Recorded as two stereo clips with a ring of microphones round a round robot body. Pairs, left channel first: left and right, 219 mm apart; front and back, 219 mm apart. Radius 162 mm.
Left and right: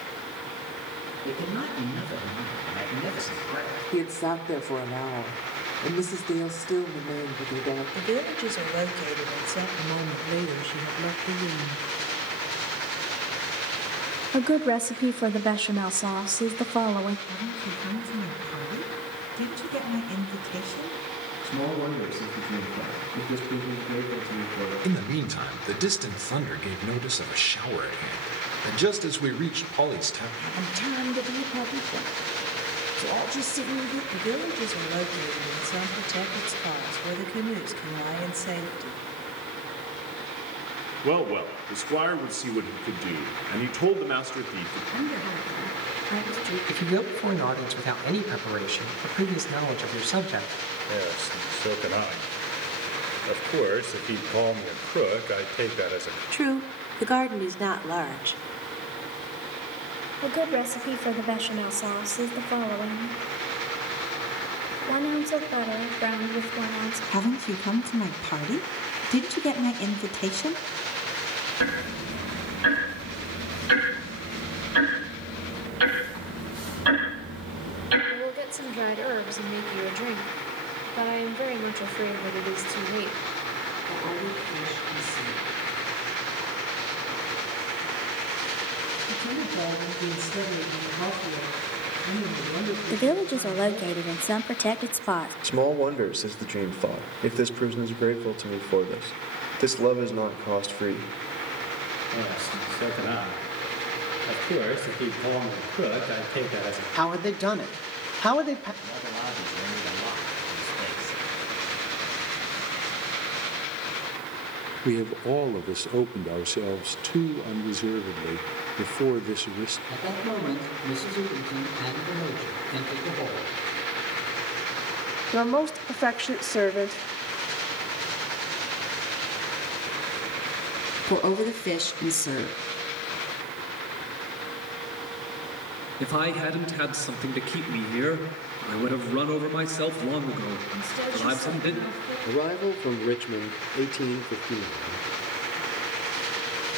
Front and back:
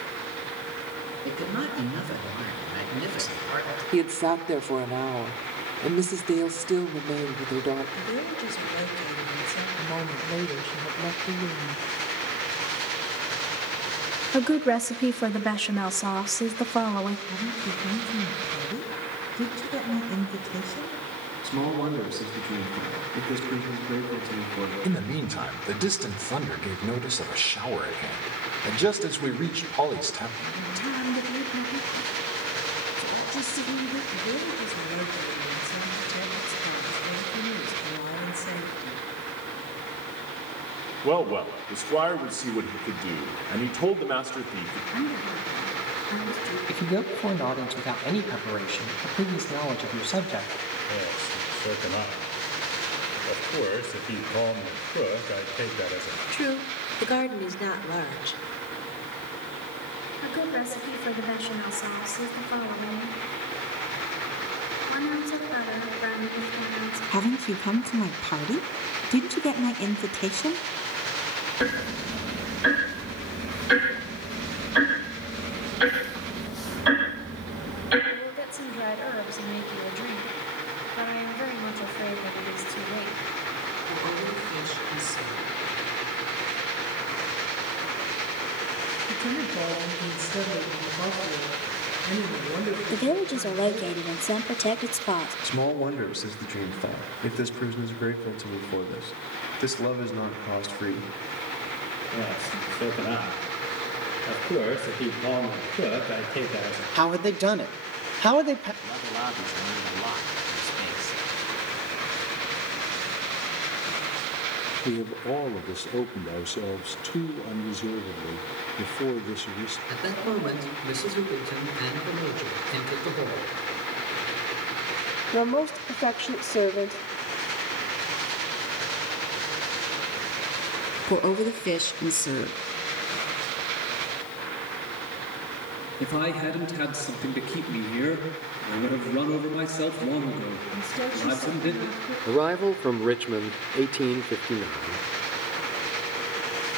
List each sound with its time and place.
1.2 s a man speaking: 150° right, 7.5 m; by 3.8 s straight behind, 7.5 m
3.9 s a woman speaking: 155° left, 1.3 m
7.9 s a woman speaking: 40° right, 2 m
9.8 s a woman speaking: 90° right, 1.5 m
14.3 s a woman speaking: 85° right, 1.0 m
17.3 s a woman speaking: 105° right, 5.5 m
21.4 s a man speaking: 150° right, 5 m
24.8 s a man speaking: 115° right, 1.9 m
30.4 s a woman speaking: 50° right, 3 m
34.1 s a woman speaking: 50° right, 3.5 m
41.0 s a man speaking: 115° right, 1.6 m
44.9 s a woman speaking: 60° right, 4.5 m
46.7 s a man speaking: 85° right, 3 m
50.9 s a man speaking: 50° right, 1.8 m
56.3 s a woman speaking: 15° right, 1.7 m
60.2 s a woman speaking: 35° right, 2.5 m
67.1 s a woman speaking: 45° left, 1.5 m
71.6 s ticking: 125° right, 6.5 m
78.1 s a woman speaking: 50° right, 2.5 m
83.8 s a woman speaking: 175° right, 4.5 m
89.1 s a woman speaking: 135° right, 7.5 m
92.9 s a woman speaking: 20° left, 0.9 m
95.4 s a man speaking: 40° right, 1.9 m
102.1 s a man speaking: 85° right, 8.5 m
107.0 s a man speaking: 175° left, 1.1 m
108.8 s a man speaking: 150° right, 3.5 m
114.8 s a man speaking: 50° right, 0.9 m
119.9 s a man speaking: 175° right, 6 m
125.3 s a woman speaking: straight ahead, 1.0 m
131.1 s a woman speaking: 35° left, 1.3 m
136.0 s a man speaking: 65° right, 5.5 m
140.7 s a woman speaking: 100° right, 8 m
142.3 s a man speaking: 100° left, 0.9 m